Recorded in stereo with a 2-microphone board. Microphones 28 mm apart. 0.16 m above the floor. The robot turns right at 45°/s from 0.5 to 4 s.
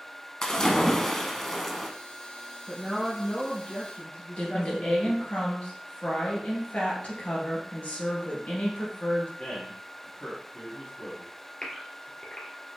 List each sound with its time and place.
0.4 s a splash: 20° left (ahead or behind), 0.8 m; by 1.9 s centre (ahead or behind), 0.8 m
2.7 s a woman speaking: 25° left, 3 m; by 5.3 s 85° left, 3 m
4.4 s a woman speaking: 60° left (ahead or behind), 2.5 m
9.4 s a man speaking: 40° left (ahead or behind), 2.5 m
11.6 s a gasp: 35° left (ahead or behind), 1.7 m